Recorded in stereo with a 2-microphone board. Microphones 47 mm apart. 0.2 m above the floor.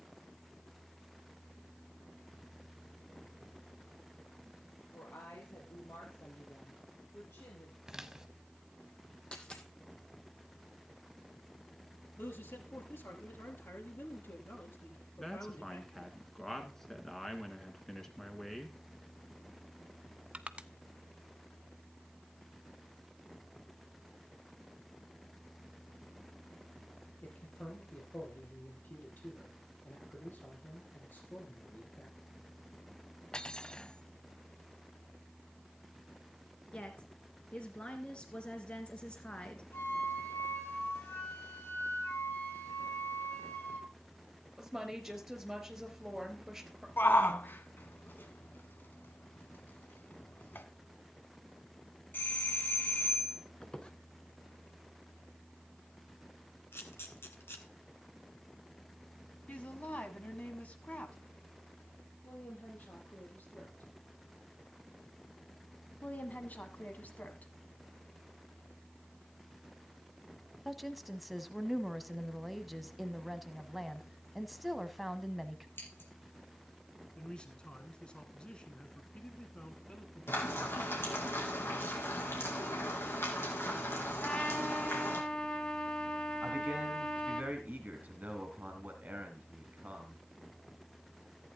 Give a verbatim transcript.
For eyes have blue marks under them. For chin. Those who set forth this argument are entirely willing to acknowledge the That's a fine cat you've got, said I when I had finished my whey. It confirmed the authority we imputed to them, and it produced on him an extraordinary effect. Yet, his blindness was as dense as his hide. Was money just as much as a florin pushed across? Fuck! He's alive and her name is Scrap. William Henshaw cleared his throat. William Henshaw cleared his throat. Such instances were numerous in the Middle Ages in the renting of land, and still are found in many. In recent times, this opposition has repeatedly found eloquent. I began to be very eager to know upon what errand he had come.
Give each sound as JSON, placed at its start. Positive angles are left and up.
{"t": 4.9, "sound": "a woman speaking", "side_deg": 70, "distance_m": 4.0}
{"t": 7.9, "sound": "a man speaking", "side_deg": -10, "distance_m": 1.0}
{"t": 9.3, "sound": "a dropped coin", "side_deg": 25, "distance_m": 2.0}
{"t": 12.2, "sound": "a man speaking", "side_deg": 60, "distance_m": 5.0}
{"t": 15.2, "sound": "a man speaking", "side_deg": 10, "distance_m": 2.0}
{"t": 20.3, "sound": "crushing", "side_deg": -25, "distance_m": 0.6}
{"t": 27.2, "sound": "a man speaking", "side_deg": 40, "distance_m": 5.0}
{"t": 33.3, "sound": "cutlery clinking", "side_deg": 20, "distance_m": 0.5}
{"t": 36.7, "sound": "a woman speaking", "side_deg": 25, "distance_m": 2.5}
{"t": 39.7, "sound": "a flute", "side_deg": 60, "distance_m": 4.5}
{"t": 44.6, "sound": "a woman speaking", "side_deg": -10, "distance_m": 3.5}
{"t": 47.0, "sound": "a shout", "side_deg": 45, "distance_m": 1.5}
{"t": 52.1, "sound": "a doorbell", "side_deg": 40, "distance_m": 2.5}
{"t": 53.6, "sound": "a squeak", "side_deg": 20, "distance_m": 1.0}
{"t": 56.7, "sound": "a camera shutter", "side_deg": 55, "distance_m": 2.5}
{"t": 59.5, "sound": "a woman speaking", "side_deg": 30, "distance_m": 1.9}
{"t": 62.2, "sound": "a woman speaking", "side_deg": 40, "distance_m": 7.0}
{"t": 66.0, "sound": "a woman speaking", "side_deg": 35, "distance_m": 1.5}
{"t": 70.7, "sound": "a woman speaking", "side_deg": 0, "distance_m": 1.0}
{"t": 75.8, "sound": "scissors", "side_deg": 50, "distance_m": 5.5}
{"t": 77.2, "sound": "a man speaking", "side_deg": 20, "distance_m": 1.7}
{"t": 80.3, "sound": "frying", "side_deg": 55, "distance_m": 3.0}
{"t": 84.2, "sound": "a trumpet", "side_deg": 20, "distance_m": 1.7}
{"t": 86.4, "sound": "a man speaking", "side_deg": -35, "distance_m": 1.7}